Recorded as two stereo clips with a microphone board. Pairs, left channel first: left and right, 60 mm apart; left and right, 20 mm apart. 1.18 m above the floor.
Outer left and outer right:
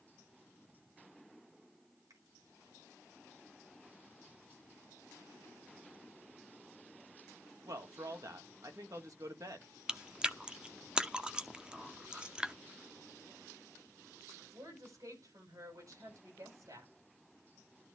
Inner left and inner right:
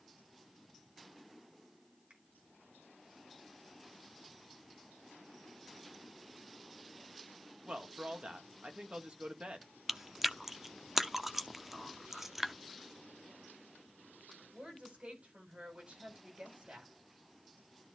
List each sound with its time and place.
2.1 s a finger snap: 80° right, 4 m
7.7 s a man speaking: 75° right (ahead or behind), 1.9 m
9.9 s chewing: 15° right (ahead or behind), 0.7 m
14.5 s a woman speaking: 75° right (ahead or behind), 8.5 m